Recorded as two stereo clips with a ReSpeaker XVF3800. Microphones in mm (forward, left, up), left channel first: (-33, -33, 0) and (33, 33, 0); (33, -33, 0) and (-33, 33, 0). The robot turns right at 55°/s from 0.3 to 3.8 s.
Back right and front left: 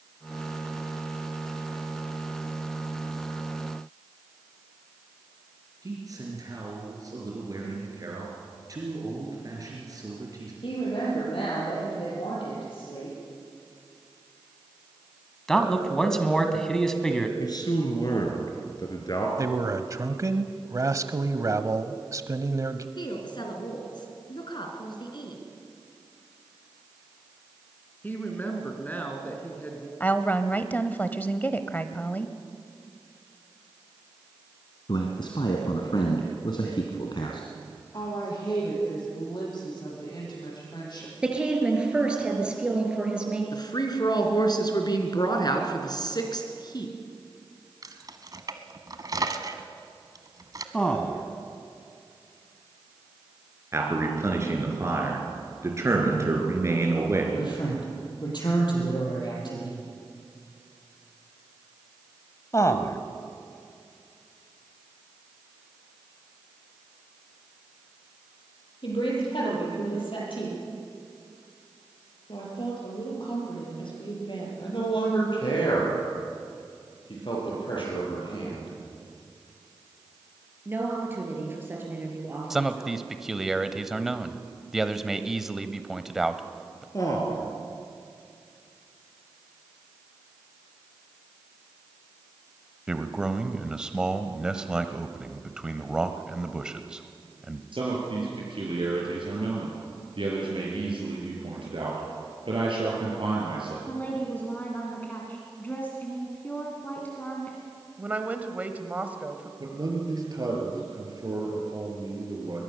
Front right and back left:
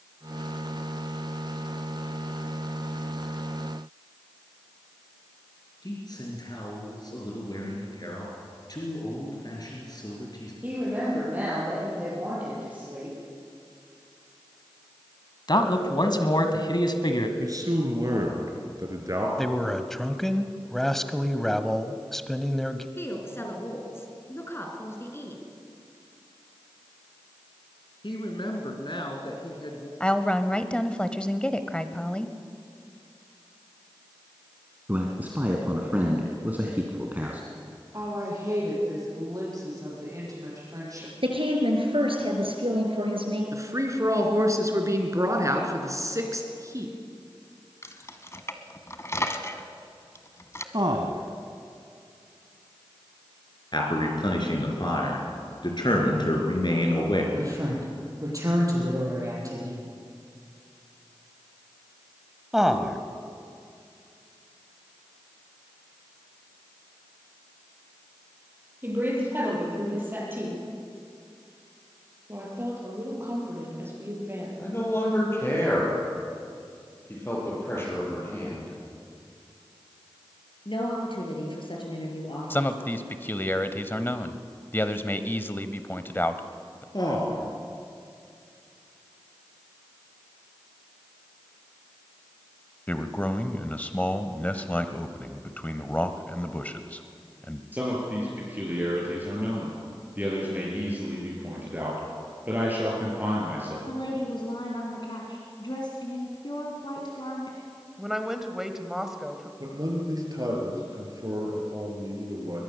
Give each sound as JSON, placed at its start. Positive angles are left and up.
{"t": 5.8, "sound": "a man speaking", "azimuth_deg": -5, "distance_m": 4.5}
{"t": 10.6, "sound": "a woman speaking", "azimuth_deg": -150, "distance_m": 7.5}
{"t": 15.5, "sound": "a man speaking", "azimuth_deg": -50, "distance_m": 1.7}
{"t": 17.4, "sound": "a man speaking", "azimuth_deg": -175, "distance_m": 3.0}
{"t": 19.4, "sound": "a man speaking", "azimuth_deg": 40, "distance_m": 1.1}
{"t": 23.0, "sound": "a woman speaking", "azimuth_deg": -105, "distance_m": 4.0}
{"t": 28.0, "sound": "a woman speaking", "azimuth_deg": -65, "distance_m": 3.0}
{"t": 30.0, "sound": "a woman speaking", "azimuth_deg": -105, "distance_m": 1.0}
{"t": 34.9, "sound": "a man speaking", "azimuth_deg": -155, "distance_m": 2.0}
{"t": 37.9, "sound": "a woman speaking", "azimuth_deg": -175, "distance_m": 10.0}
{"t": 41.2, "sound": "a woman speaking", "azimuth_deg": 125, "distance_m": 4.0}
{"t": 43.5, "sound": "a woman speaking", "azimuth_deg": -175, "distance_m": 3.0}
{"t": 47.8, "sound": "keys jangling", "azimuth_deg": 10, "distance_m": 1.4}
{"t": 50.7, "sound": "a man speaking", "azimuth_deg": 150, "distance_m": 1.6}
{"t": 53.7, "sound": "a man speaking", "azimuth_deg": -10, "distance_m": 4.0}
{"t": 57.3, "sound": "a man speaking", "azimuth_deg": -175, "distance_m": 7.5}
{"t": 62.5, "sound": "a man speaking", "azimuth_deg": -140, "distance_m": 1.5}
{"t": 68.8, "sound": "a woman speaking", "azimuth_deg": -155, "distance_m": 9.0}
{"t": 72.3, "sound": "a woman speaking", "azimuth_deg": -160, "distance_m": 7.0}
{"t": 74.6, "sound": "a man speaking", "azimuth_deg": -110, "distance_m": 8.0}
{"t": 80.7, "sound": "a woman speaking", "azimuth_deg": -20, "distance_m": 5.0}
{"t": 82.5, "sound": "a man speaking", "azimuth_deg": -35, "distance_m": 1.0}
{"t": 86.9, "sound": "a man speaking", "azimuth_deg": -85, "distance_m": 4.5}
{"t": 92.9, "sound": "a man speaking", "azimuth_deg": -15, "distance_m": 1.0}
{"t": 97.7, "sound": "a man speaking", "azimuth_deg": 65, "distance_m": 5.0}
{"t": 103.9, "sound": "a woman speaking", "azimuth_deg": -65, "distance_m": 3.0}
{"t": 108.0, "sound": "a woman speaking", "azimuth_deg": 60, "distance_m": 1.4}
{"t": 109.6, "sound": "a man speaking", "azimuth_deg": 90, "distance_m": 5.5}